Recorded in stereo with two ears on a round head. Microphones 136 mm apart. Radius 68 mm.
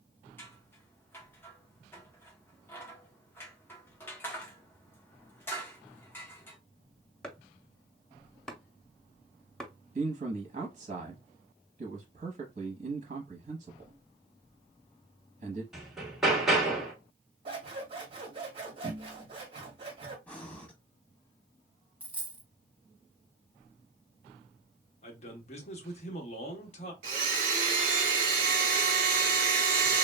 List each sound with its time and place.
0.4 s scissors: 15° left (ahead or behind), 1.0 m
7.2 s chopping: 5° left (ahead or behind), 0.5 m
9.9 s a man speaking: 45° right (ahead or behind), 0.8 m
15.7 s hammering: 5° right (ahead or behind), 1.1 m
17.4 s scissors: 40° right (ahead or behind), 1.3 m
20.3 s breathing: 10° left (ahead or behind), 0.8 m
22.0 s a dropped coin: 10° right (ahead or behind), 0.7 m
25.0 s a man speaking: 45° left (ahead or behind), 0.9 m
27.0 s a blender: 55° right (ahead or behind), 1.2 m